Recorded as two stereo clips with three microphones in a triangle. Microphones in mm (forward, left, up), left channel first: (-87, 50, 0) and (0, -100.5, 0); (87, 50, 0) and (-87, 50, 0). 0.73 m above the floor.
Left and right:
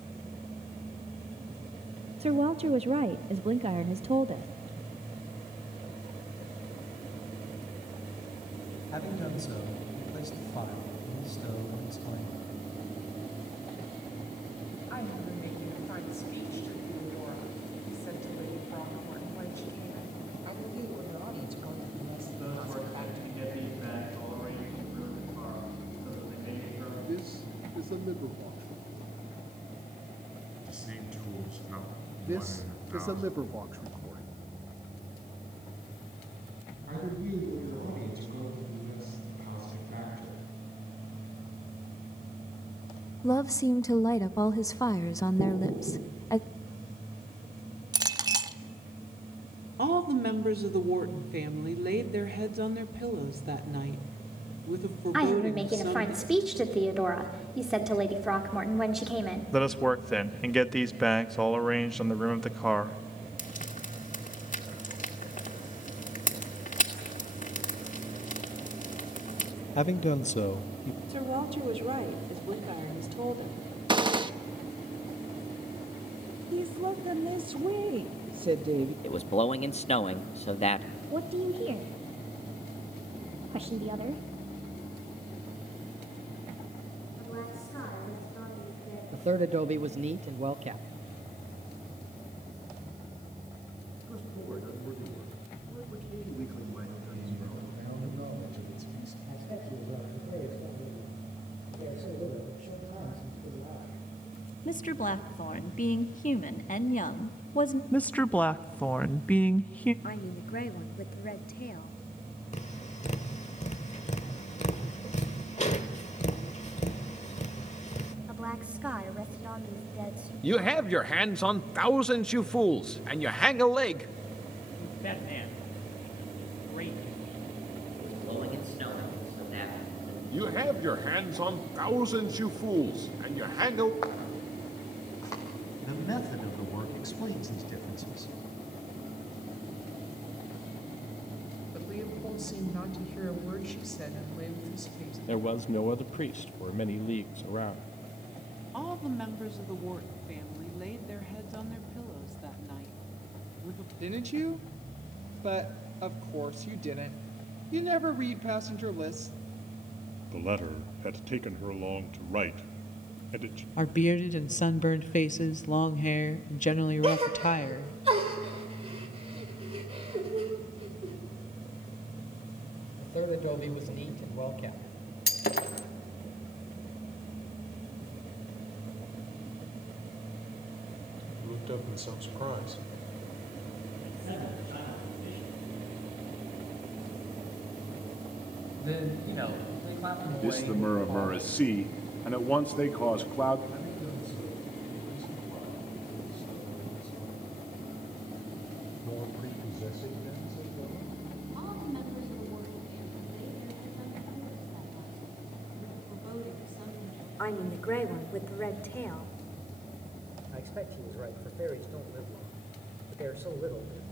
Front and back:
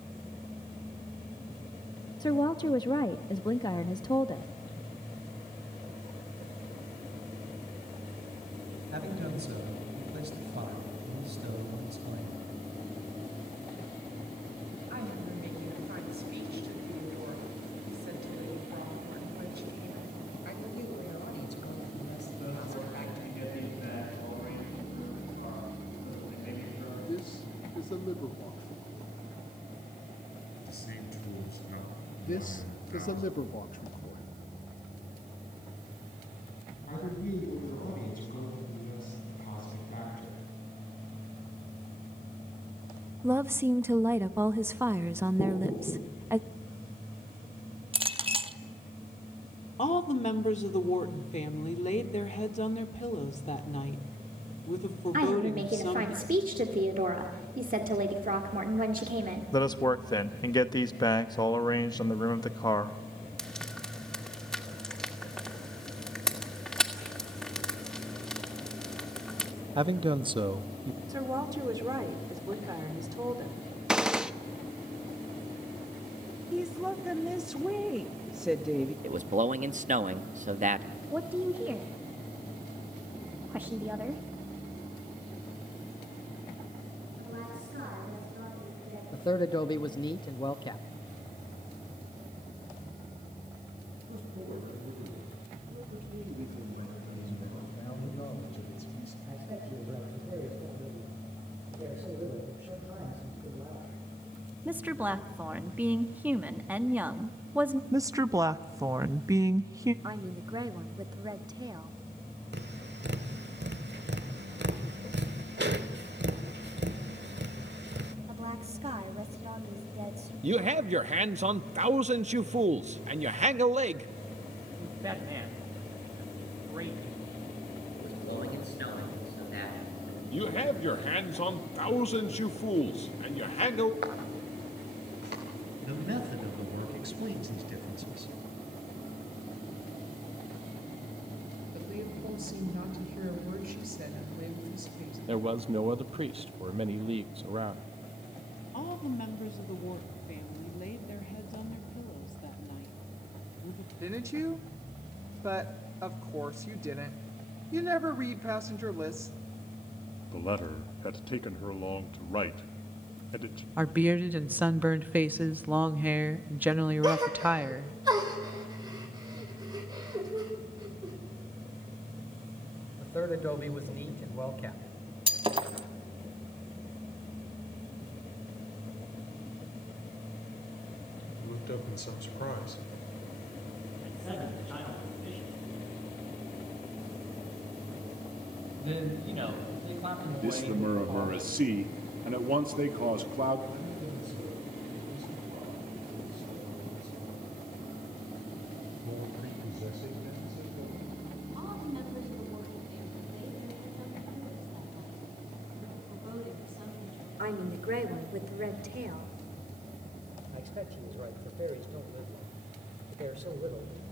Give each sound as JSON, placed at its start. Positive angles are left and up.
{"t": 2.2, "sound": "a woman speaking", "azimuth_deg": -45, "distance_m": 0.6}
{"t": 8.9, "sound": "a man speaking", "azimuth_deg": -170, "distance_m": 5.5}
{"t": 14.9, "sound": "a woman speaking", "azimuth_deg": -165, "distance_m": 5.5}
{"t": 20.4, "sound": "a man speaking", "azimuth_deg": -5, "distance_m": 4.0}
{"t": 22.4, "sound": "a man speaking", "azimuth_deg": 0, "distance_m": 8.5}
{"t": 27.1, "sound": "a man speaking", "azimuth_deg": -55, "distance_m": 1.3}
{"t": 30.6, "sound": "a man speaking", "azimuth_deg": 25, "distance_m": 5.5}
{"t": 32.3, "sound": "a man speaking", "azimuth_deg": 10, "distance_m": 0.7}
{"t": 36.9, "sound": "a man speaking", "azimuth_deg": -35, "distance_m": 6.5}
{"t": 43.2, "sound": "a woman speaking", "azimuth_deg": 135, "distance_m": 0.7}
{"t": 45.4, "sound": "knocking", "azimuth_deg": -45, "distance_m": 5.5}
{"t": 47.9, "sound": "a clink", "azimuth_deg": -125, "distance_m": 0.8}
{"t": 49.8, "sound": "a woman speaking", "azimuth_deg": -45, "distance_m": 1.7}
{"t": 55.1, "sound": "a woman speaking", "azimuth_deg": -145, "distance_m": 1.7}
{"t": 59.5, "sound": "a man speaking", "azimuth_deg": 35, "distance_m": 0.8}
{"t": 63.4, "sound": "frying", "azimuth_deg": 85, "distance_m": 2.0}
{"t": 69.8, "sound": "a man speaking", "azimuth_deg": 135, "distance_m": 0.7}
{"t": 71.1, "sound": "a woman speaking", "azimuth_deg": -115, "distance_m": 2.5}
{"t": 73.9, "sound": "a gunshot", "azimuth_deg": -95, "distance_m": 0.8}
{"t": 76.5, "sound": "a woman speaking", "azimuth_deg": -95, "distance_m": 0.6}
{"t": 79.0, "sound": "a man speaking", "azimuth_deg": 160, "distance_m": 0.7}
{"t": 81.1, "sound": "a woman speaking", "azimuth_deg": -105, "distance_m": 0.9}
{"t": 87.2, "sound": "a woman speaking", "azimuth_deg": -165, "distance_m": 8.0}
{"t": 89.1, "sound": "a man speaking", "azimuth_deg": -50, "distance_m": 0.6}
{"t": 94.0, "sound": "a man speaking", "azimuth_deg": -145, "distance_m": 9.5}
{"t": 97.1, "sound": "a man speaking", "azimuth_deg": -55, "distance_m": 3.5}
{"t": 99.2, "sound": "a man speaking", "azimuth_deg": -105, "distance_m": 9.5}
{"t": 104.7, "sound": "a woman speaking", "azimuth_deg": 100, "distance_m": 1.3}
{"t": 107.9, "sound": "a woman speaking", "azimuth_deg": -175, "distance_m": 0.5}
{"t": 110.0, "sound": "a woman speaking", "azimuth_deg": 115, "distance_m": 1.0}
{"t": 112.5, "sound": "tapping", "azimuth_deg": 170, "distance_m": 1.2}
{"t": 118.3, "sound": "a woman speaking", "azimuth_deg": -140, "distance_m": 1.6}
{"t": 120.4, "sound": "a man speaking", "azimuth_deg": -155, "distance_m": 0.6}
{"t": 124.8, "sound": "a man speaking", "azimuth_deg": 115, "distance_m": 1.3}
{"t": 127.9, "sound": "a man speaking", "azimuth_deg": -15, "distance_m": 7.5}
{"t": 130.3, "sound": "a man speaking", "azimuth_deg": -10, "distance_m": 1.1}
{"t": 134.0, "sound": "footsteps", "azimuth_deg": -170, "distance_m": 3.5}
{"t": 135.8, "sound": "a man speaking", "azimuth_deg": -170, "distance_m": 4.5}
{"t": 141.7, "sound": "a woman speaking", "azimuth_deg": -150, "distance_m": 4.0}
{"t": 145.3, "sound": "a man speaking", "azimuth_deg": 140, "distance_m": 0.6}
{"t": 148.7, "sound": "a woman speaking", "azimuth_deg": 25, "distance_m": 1.4}
{"t": 154.0, "sound": "a woman speaking", "azimuth_deg": -105, "distance_m": 1.1}
{"t": 160.3, "sound": "a man speaking", "azimuth_deg": -45, "distance_m": 0.6}
{"t": 163.8, "sound": "a woman speaking", "azimuth_deg": 100, "distance_m": 0.7}
{"t": 167.0, "sound": "a gasp", "azimuth_deg": -115, "distance_m": 3.5}
{"t": 173.0, "sound": "a man speaking", "azimuth_deg": 80, "distance_m": 2.5}
{"t": 175.3, "sound": "breaking glass", "azimuth_deg": 125, "distance_m": 1.1}
{"t": 181.4, "sound": "a man speaking", "azimuth_deg": -5, "distance_m": 2.5}
{"t": 184.0, "sound": "a man speaking", "azimuth_deg": -85, "distance_m": 8.0}
{"t": 188.8, "sound": "a man speaking", "azimuth_deg": -130, "distance_m": 5.5}
{"t": 190.4, "sound": "a man speaking", "azimuth_deg": -160, "distance_m": 1.2}
{"t": 193.7, "sound": "a man speaking", "azimuth_deg": -135, "distance_m": 8.0}
{"t": 199.0, "sound": "a man speaking", "azimuth_deg": -170, "distance_m": 2.5}
{"t": 201.6, "sound": "a woman speaking", "azimuth_deg": -120, "distance_m": 7.5}
{"t": 207.4, "sound": "a woman speaking", "azimuth_deg": -160, "distance_m": 2.5}
{"t": 210.5, "sound": "a man speaking", "azimuth_deg": -135, "distance_m": 3.0}